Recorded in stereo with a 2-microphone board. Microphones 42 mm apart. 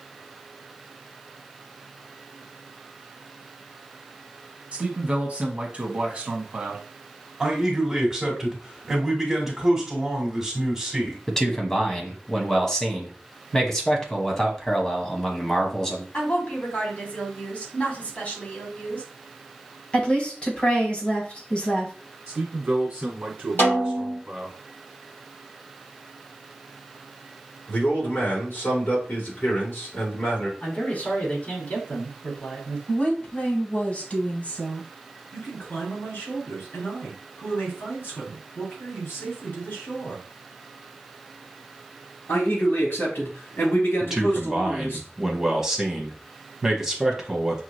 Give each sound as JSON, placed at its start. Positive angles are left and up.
{"t": 4.7, "sound": "a man speaking", "side_deg": -30, "distance_m": 1.2}
{"t": 7.4, "sound": "a man speaking", "side_deg": -10, "distance_m": 1.8}
{"t": 11.3, "sound": "a man speaking", "side_deg": 10, "distance_m": 1.0}
{"t": 16.1, "sound": "a woman speaking", "side_deg": 30, "distance_m": 1.6}
{"t": 19.9, "sound": "a woman speaking", "side_deg": 25, "distance_m": 1.5}
{"t": 22.3, "sound": "a man speaking", "side_deg": -35, "distance_m": 1.5}
{"t": 23.6, "sound": "a snare drum", "side_deg": 50, "distance_m": 3.0}
{"t": 27.7, "sound": "a man speaking", "side_deg": 45, "distance_m": 3.0}
{"t": 30.6, "sound": "a man speaking", "side_deg": 35, "distance_m": 1.8}
{"t": 32.9, "sound": "a woman speaking", "side_deg": 30, "distance_m": 1.5}
{"t": 35.3, "sound": "a man speaking", "side_deg": 55, "distance_m": 3.0}
{"t": 42.3, "sound": "a man speaking", "side_deg": 60, "distance_m": 3.0}
{"t": 44.0, "sound": "a man speaking", "side_deg": -10, "distance_m": 1.0}